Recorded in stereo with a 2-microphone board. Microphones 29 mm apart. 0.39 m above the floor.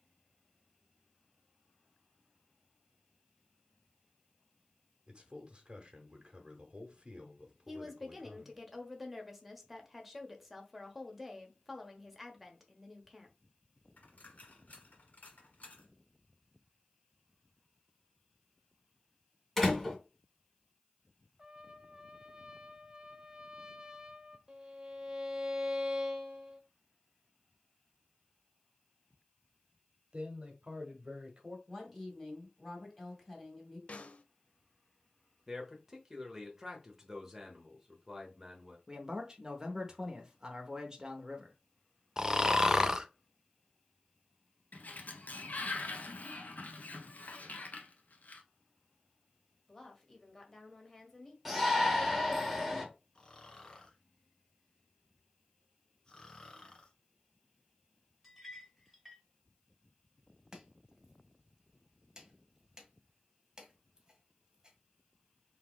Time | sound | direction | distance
5.1 | a man speaking | 30° right (ahead or behind) | 1.1 m
7.7 | a woman speaking | 5° right (ahead or behind) | 1.1 m
14.0 | a dropped coin | 80° left | 1.6 m
19.6 | a door slam | 5° left (ahead or behind) | 1.9 m
21.4 | a trumpet | 25° right (ahead or behind) | 0.6 m
24.5 | a violin | 30° right (ahead or behind) | 1.0 m
30.1 | a man speaking | 35° right (ahead or behind) | 1.3 m
31.7 | a woman speaking | 5° left (ahead or behind) | 1.9 m
33.9 | a snare drum | 55° left (ahead or behind) | 0.5 m
35.5 | a man speaking | 10° right (ahead or behind) | 1.0 m
38.9 | a man speaking | 20° right (ahead or behind) | 0.8 m
42.2 | snoring | 20° right (ahead or behind) | 0.5 m
44.7 | a sliding door | 80° left | 1.1 m
49.7 | a woman speaking | 20° left (ahead or behind) | 1.6 m
51.5 | a shout | centre (ahead or behind) | 1.5 m
53.1 | snoring | 30° left (ahead or behind) | 1.2 m
58.2 | a clink | 5° right (ahead or behind) | 2.0 m
60.5 | chopping | 25° right (ahead or behind) | 1.5 m